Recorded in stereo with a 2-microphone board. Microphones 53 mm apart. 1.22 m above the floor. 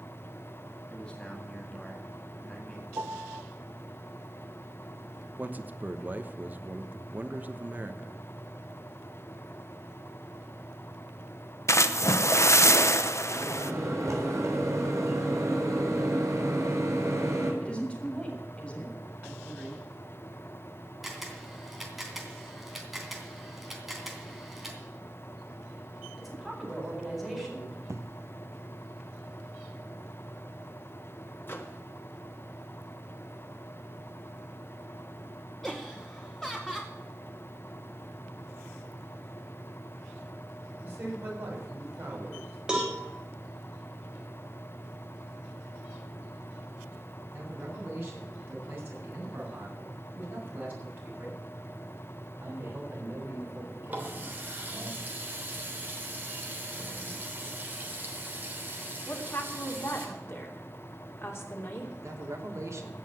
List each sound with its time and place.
0.9 s a man speaking: 20° left (ahead or behind), 1.9 m
3.0 s a piano: 75° right (ahead or behind), 0.7 m
5.4 s a man speaking: 30° right (ahead or behind), 1.1 m
11.7 s a splash: 60° left (ahead or behind), 0.8 m
13.3 s a microwave: 60° right (ahead or behind), 6.5 m
17.6 s a woman speaking: 20° left (ahead or behind), 4 m
21.0 s a camera shutter: 5° right (ahead or behind), 2.5 m
26.2 s a woman speaking: centre (ahead or behind), 4.5 m
27.9 s an explosion: 65° right (ahead or behind), 0.7 m
31.5 s a microwave: 45° left (ahead or behind), 1.5 m
35.6 s laughter: 10° left (ahead or behind), 1.1 m
40.8 s a man speaking: 35° right (ahead or behind), 6 m
42.7 s a cowbell: 15° right (ahead or behind), 3 m
47.3 s a man speaking: 35° right (ahead or behind), 7.5 m
52.4 s a man speaking: 40° right (ahead or behind), 4 m
53.9 s a running tap: 30° right (ahead or behind), 3 m
59.1 s a woman speaking: 50° left (ahead or behind), 3 m
62.0 s a man speaking: 60° right (ahead or behind), 2.5 m